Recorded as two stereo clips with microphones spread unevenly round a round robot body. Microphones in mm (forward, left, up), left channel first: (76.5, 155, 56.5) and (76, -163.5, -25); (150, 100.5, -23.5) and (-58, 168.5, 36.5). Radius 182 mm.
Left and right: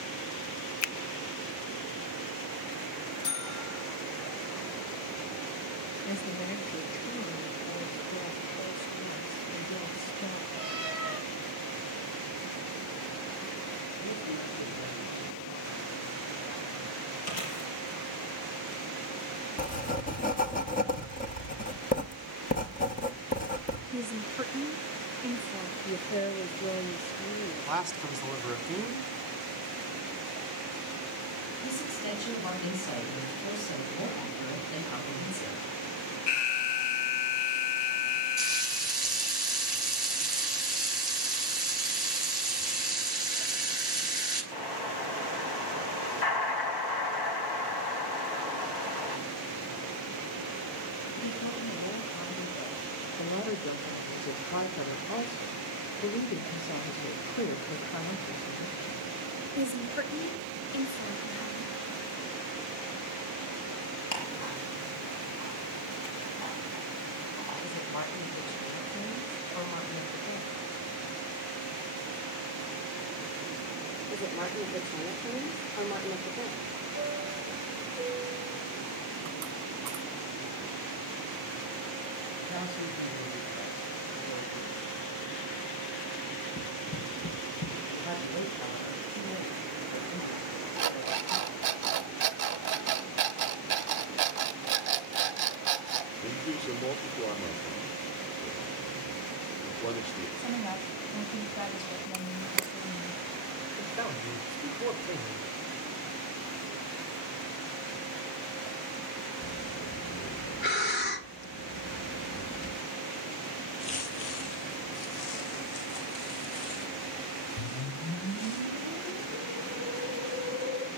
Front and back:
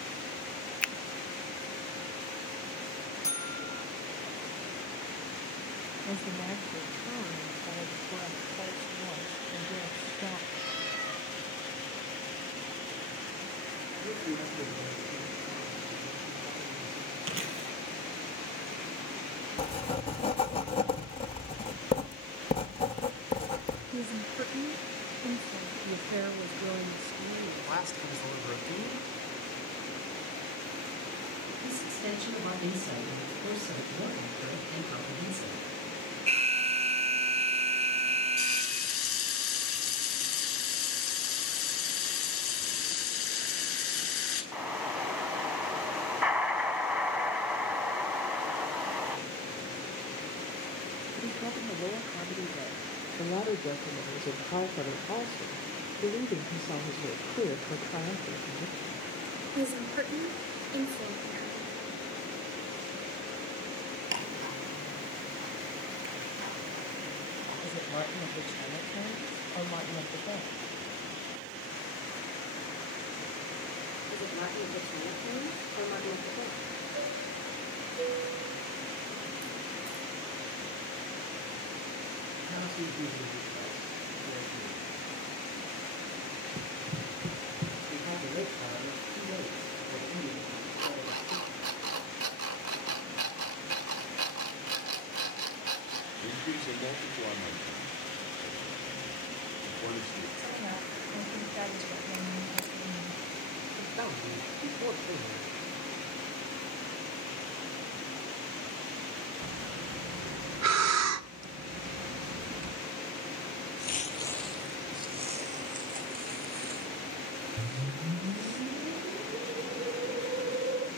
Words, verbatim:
As the monster turned, Bald's breath pulsed once and then stopped. His impertinent insolence, the affair was growing mysterious. Last comes the liver of doom. This extension of our insight will of course make more accurate and comprehensive. The latter definitely was a tri-color also, believing he saw his way clear for triumphalism. His impertinent insolence now. Is it Martin of the China Times or Martin of the Day? Is it Martin of the China Times or Martin of the Day? Increase in multi-draw motion. What is the summing up, I think that is what learning has been. It's down to before too.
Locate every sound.
0.8 s a finger snap: 50° left, 0.6 m
3.2 s a buzzer: 60° left, 5.5 m
6.0 s a woman speaking: 25° left, 1.1 m
10.5 s a cat meowing: 175° right, 8.5 m
14.0 s a man speaking: 100° left, 8 m
17.2 s chewing: 140° left, 5.5 m
19.6 s writing: 15° left, 1.5 m
23.9 s a woman speaking: 140° right, 0.7 m
25.8 s a woman speaking: 170° left, 0.8 m
27.7 s a man speaking: 10° right, 3 m
31.6 s a man speaking: 135° left, 8.5 m
36.3 s an alarm: 90° left, 0.9 m
38.4 s frying: 5° right, 5.5 m
44.5 s an explosion: 75° left, 4 m
51.2 s a woman speaking: 55° left, 1.7 m
53.2 s a woman speaking: 45° left, 2 m
59.5 s a woman speaking: 110° left, 3 m
64.1 s ticking: 130° left, 5.5 m
67.6 s a woman speaking: 45° left, 3 m
74.1 s a woman speaking: 5° left, 2.5 m
76.9 s a chime: 145° right, 1.4 m
82.4 s a man speaking: 115° left, 8.5 m
86.6 s running footsteps: 150° left, 1.6 m; by 87.8 s 115° left, 2.5 m
87.9 s a man speaking: 105° left, 8 m
90.8 s an alarm clock: 155° right, 1.1 m
96.2 s a man speaking: 15° left, 3 m
100.4 s a woman speaking: 110° left, 3 m
102.1 s a camera shutter: 155° right, 1.6 m
103.7 s a man speaking: 170° right, 1.5 m
109.4 s breathing: 160° left, 1.0 m
113.8 s footsteps: 30° left, 1.0 m; by 118.6 s 125° left, 6 m
117.6 s a whoosh: 120° left, 1.2 m